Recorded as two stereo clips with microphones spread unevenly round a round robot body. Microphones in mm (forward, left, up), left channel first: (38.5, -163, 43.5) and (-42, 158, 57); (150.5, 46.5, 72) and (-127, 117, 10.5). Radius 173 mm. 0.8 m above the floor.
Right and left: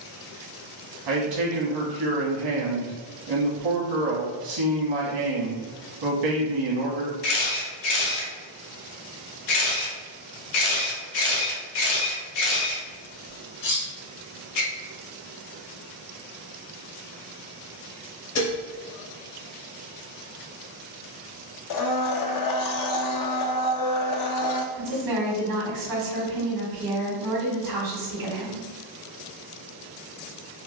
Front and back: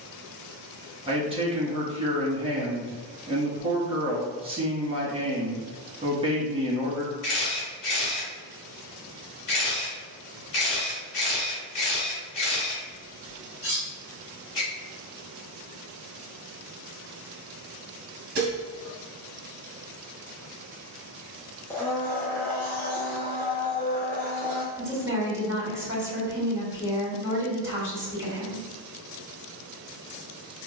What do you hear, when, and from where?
1.1 s a man speaking: 100° left, 1.5 m
7.2 s a camera shutter: 55° right, 1.4 m
13.6 s cutlery clinking: 85° right, 1.7 m
18.4 s dishes clattering: 130° right, 0.8 m
21.7 s a blender: 105° right, 0.5 m
24.8 s a woman speaking: 95° left, 1.9 m